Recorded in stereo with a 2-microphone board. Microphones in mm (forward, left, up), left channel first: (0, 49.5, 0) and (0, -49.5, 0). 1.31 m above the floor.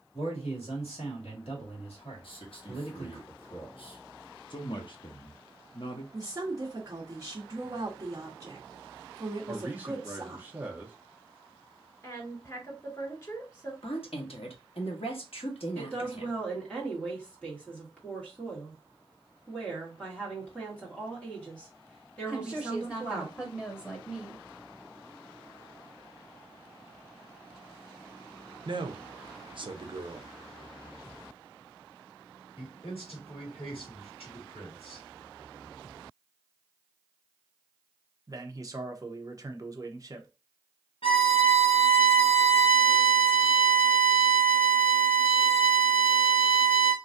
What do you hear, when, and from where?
0.1 s a man speaking: 85° left, 2 m
2.2 s a man speaking: 60° left (ahead or behind), 1.3 m
4.5 s a man speaking: 55° left (ahead or behind), 0.7 m
6.1 s a woman speaking: 35° right (ahead or behind), 1.1 m
9.5 s a man speaking: 15° right (ahead or behind), 0.8 m
12.0 s a woman speaking: 35° left (ahead or behind), 1.9 m
13.8 s a woman speaking: 75° left (ahead or behind), 1.2 m
15.8 s a woman speaking: 10° left (ahead or behind), 1.6 m
22.3 s a woman speaking: 25° left (ahead or behind), 0.7 m
28.6 s a man speaking: 55° right (ahead or behind), 0.6 m
32.6 s a man speaking: 70° left (ahead or behind), 2.0 m
38.3 s a man speaking: 35° right (ahead or behind), 0.8 m
41.0 s a violin: 65° left (ahead or behind), 0.9 m